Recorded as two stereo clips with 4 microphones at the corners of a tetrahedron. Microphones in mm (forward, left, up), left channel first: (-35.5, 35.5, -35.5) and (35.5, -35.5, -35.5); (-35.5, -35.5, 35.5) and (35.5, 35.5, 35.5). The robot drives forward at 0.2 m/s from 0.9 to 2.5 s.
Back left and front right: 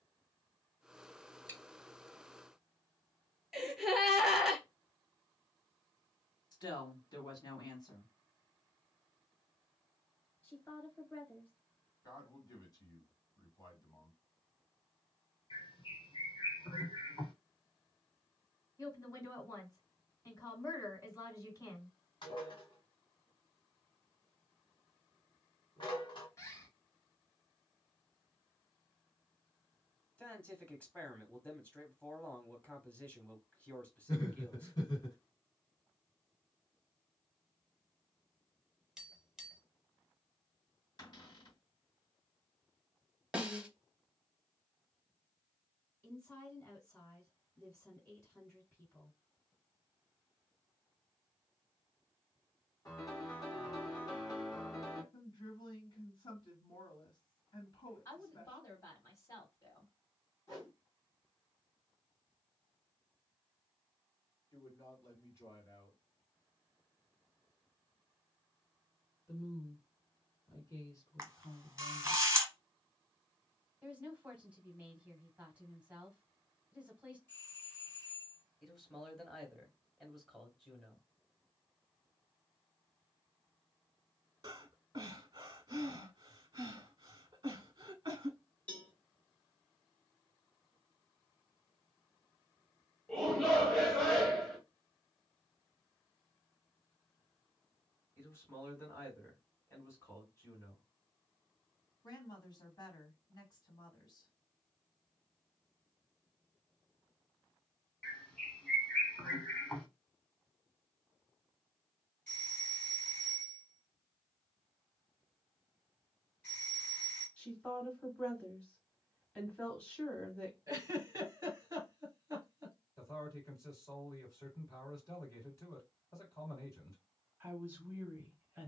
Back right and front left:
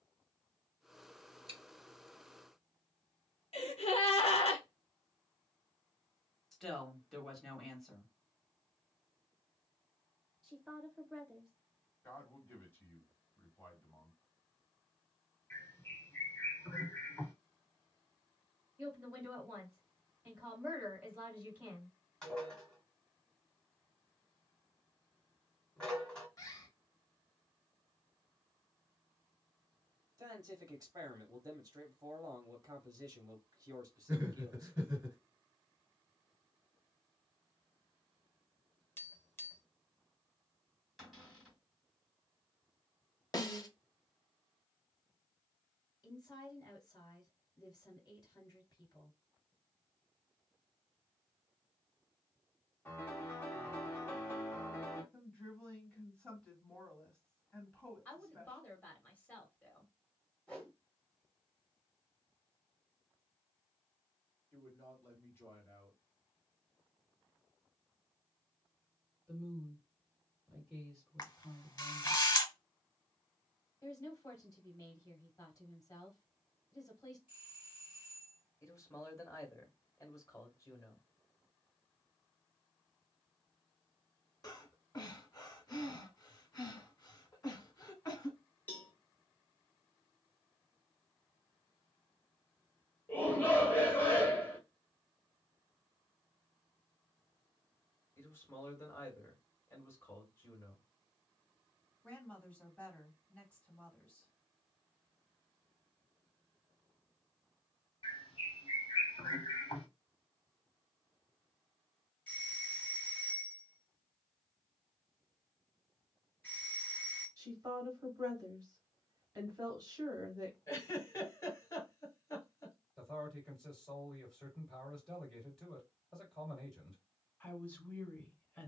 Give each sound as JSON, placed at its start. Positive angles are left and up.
{"t": 1.5, "sound": "chewing", "azimuth_deg": 65, "distance_m": 1.1}
{"t": 3.5, "sound": "a gasp", "azimuth_deg": -130, "distance_m": 0.7}
{"t": 6.5, "sound": "a woman speaking", "azimuth_deg": 140, "distance_m": 1.2}
{"t": 10.4, "sound": "a woman speaking", "azimuth_deg": 130, "distance_m": 0.9}
{"t": 12.0, "sound": "a man speaking", "azimuth_deg": 165, "distance_m": 1.6}
{"t": 15.5, "sound": "a bird", "azimuth_deg": 160, "distance_m": 1.1}
{"t": 18.8, "sound": "a woman speaking", "azimuth_deg": 115, "distance_m": 2.0}
{"t": 22.2, "sound": "dishes clattering", "azimuth_deg": 145, "distance_m": 1.3}
{"t": 26.4, "sound": "a bird", "azimuth_deg": -175, "distance_m": 0.8}
{"t": 30.2, "sound": "a man speaking", "azimuth_deg": 70, "distance_m": 1.1}
{"t": 34.1, "sound": "laughter", "azimuth_deg": 110, "distance_m": 2.0}
{"t": 39.0, "sound": "tapping", "azimuth_deg": -125, "distance_m": 0.7}
{"t": 41.0, "sound": "a cupboard door", "azimuth_deg": 130, "distance_m": 1.9}
{"t": 43.3, "sound": "a snare drum", "azimuth_deg": -115, "distance_m": 0.5}
{"t": 46.0, "sound": "a woman speaking", "azimuth_deg": -155, "distance_m": 1.9}
{"t": 52.9, "sound": "a piano", "azimuth_deg": 170, "distance_m": 1.4}
{"t": 55.1, "sound": "a woman speaking", "azimuth_deg": 145, "distance_m": 1.6}
{"t": 58.0, "sound": "a woman speaking", "azimuth_deg": 160, "distance_m": 1.4}
{"t": 60.5, "sound": "a whoosh", "azimuth_deg": 155, "distance_m": 1.7}
{"t": 64.5, "sound": "a man speaking", "azimuth_deg": 175, "distance_m": 1.6}
{"t": 69.3, "sound": "a woman speaking", "azimuth_deg": 140, "distance_m": 1.7}
{"t": 71.2, "sound": "a camera shutter", "azimuth_deg": -100, "distance_m": 1.2}
{"t": 73.8, "sound": "a woman speaking", "azimuth_deg": -115, "distance_m": 1.1}
{"t": 77.3, "sound": "a doorbell", "azimuth_deg": 90, "distance_m": 1.6}
{"t": 78.6, "sound": "a man speaking", "azimuth_deg": -135, "distance_m": 1.0}
{"t": 84.4, "sound": "breathing", "azimuth_deg": -85, "distance_m": 0.7}
{"t": 88.7, "sound": "a cowbell", "azimuth_deg": -175, "distance_m": 0.9}
{"t": 93.1, "sound": "a shout", "azimuth_deg": -145, "distance_m": 1.1}
{"t": 98.2, "sound": "a man speaking", "azimuth_deg": 180, "distance_m": 1.7}
{"t": 102.0, "sound": "a woman speaking", "azimuth_deg": 155, "distance_m": 1.7}
{"t": 108.0, "sound": "a bird", "azimuth_deg": -145, "distance_m": 0.7}
{"t": 112.3, "sound": "a doorbell", "azimuth_deg": 175, "distance_m": 2.0}
{"t": 117.4, "sound": "a woman speaking", "azimuth_deg": 65, "distance_m": 1.1}
{"t": 120.7, "sound": "a giggle", "azimuth_deg": -90, "distance_m": 1.3}
{"t": 123.0, "sound": "a man speaking", "azimuth_deg": 145, "distance_m": 1.8}
{"t": 127.4, "sound": "a woman speaking", "azimuth_deg": -85, "distance_m": 1.0}